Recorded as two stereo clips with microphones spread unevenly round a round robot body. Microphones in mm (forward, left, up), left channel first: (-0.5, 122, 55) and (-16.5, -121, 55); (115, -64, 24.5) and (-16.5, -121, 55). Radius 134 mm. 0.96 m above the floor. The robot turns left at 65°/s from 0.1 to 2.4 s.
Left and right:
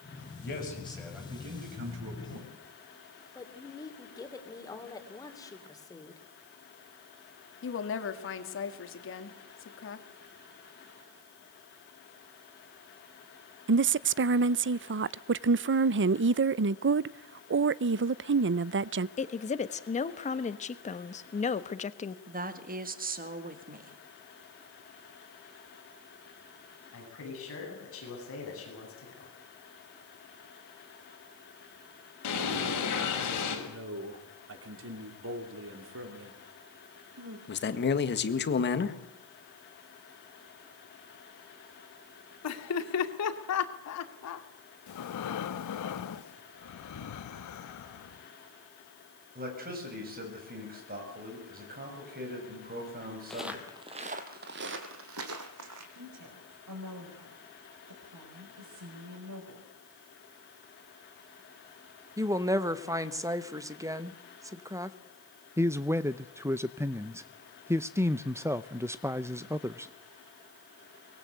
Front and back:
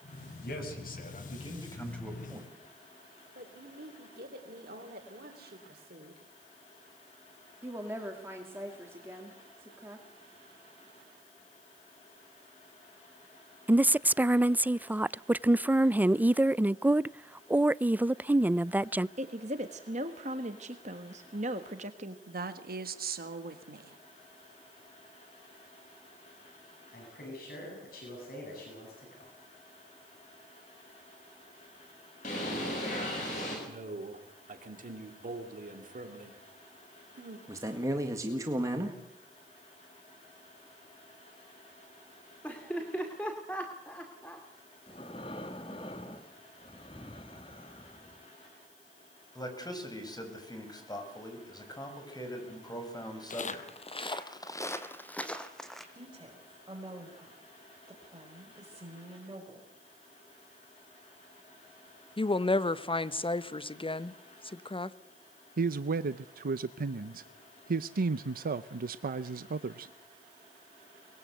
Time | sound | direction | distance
0.4 | a man speaking | 40° left | 6.5 m
3.4 | a woman speaking | 160° left | 3 m
7.6 | a woman speaking | 120° left | 2.5 m
13.7 | a woman speaking | 70° right | 0.5 m
19.2 | a woman speaking | 145° left | 1.3 m
22.3 | a woman speaking | 150° right | 1.9 m
26.9 | a man speaking | 50° left | 9 m
32.2 | a bird | 75° left | 6 m
33.7 | a man speaking | 130° right | 3.5 m
37.5 | a man speaking | 125° left | 1.7 m
42.4 | laughter | 105° left | 2 m
44.9 | breathing | 85° left | 1.1 m
49.4 | a man speaking | 40° right | 6.5 m
53.3 | footsteps | straight ahead | 1.6 m
55.9 | a woman speaking | 95° right | 5 m
62.2 | a woman speaking | 20° right | 1.2 m
65.6 | a man speaking | 170° right | 0.6 m